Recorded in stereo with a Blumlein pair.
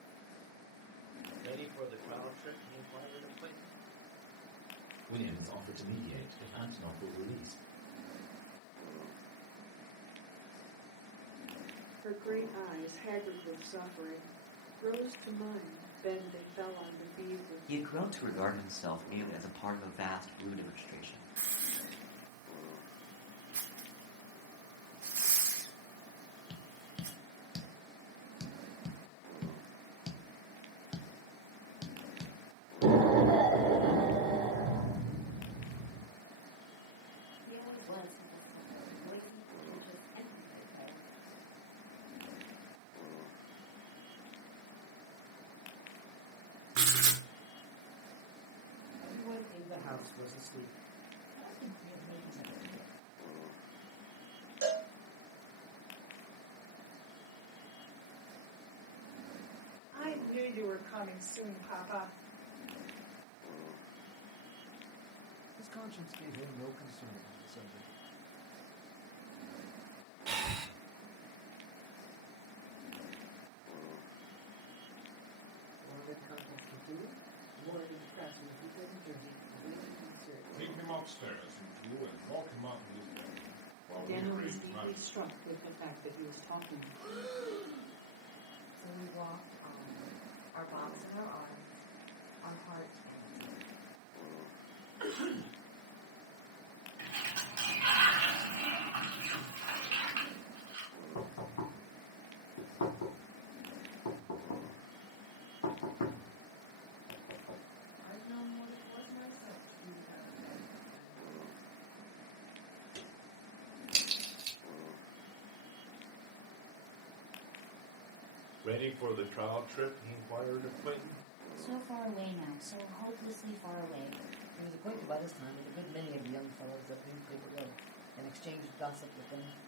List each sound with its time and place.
1.4 s a man speaking: 45° right, 0.7 m
5.1 s a man speaking: 65° right, 0.8 m
12.0 s a woman speaking: 50° right, 0.7 m
17.7 s a man speaking: 50° left, 0.6 m
21.4 s a hiss: 55° right, 0.6 m
26.5 s tapping: 5° left, 0.5 m
32.8 s an explosion: 55° right, 0.7 m
37.5 s a woman speaking: 65° left, 0.7 m
46.8 s writing: 45° right, 0.5 m
49.0 s a man speaking: 50° right, 0.9 m
51.4 s a woman speaking: 45° right, 1.0 m
54.6 s a cowbell: 65° right, 0.7 m
59.9 s a woman speaking: 55° right, 0.8 m
65.6 s a man speaking: 5° left, 0.5 m
70.3 s breathing: 35° right, 0.5 m
75.8 s a man speaking: 60° right, 0.7 m
80.5 s a man speaking: 45° right, 0.9 m
84.1 s a woman speaking: 60° right, 0.5 m
87.0 s breathing: 20° right, 0.5 m
88.8 s a woman speaking: 65° left, 0.6 m
95.0 s a cough: 40° right, 0.9 m
97.0 s a sliding door: 60° right, 0.6 m
101.2 s knocking: 65° left, 0.8 m
108.0 s a woman speaking: 60° left, 0.7 m
113.0 s a crack: 45° right, 0.7 m
118.6 s a man speaking: 55° right, 0.7 m
121.6 s a woman speaking: 20° right, 0.7 m
124.6 s a man speaking: 5° right, 0.5 m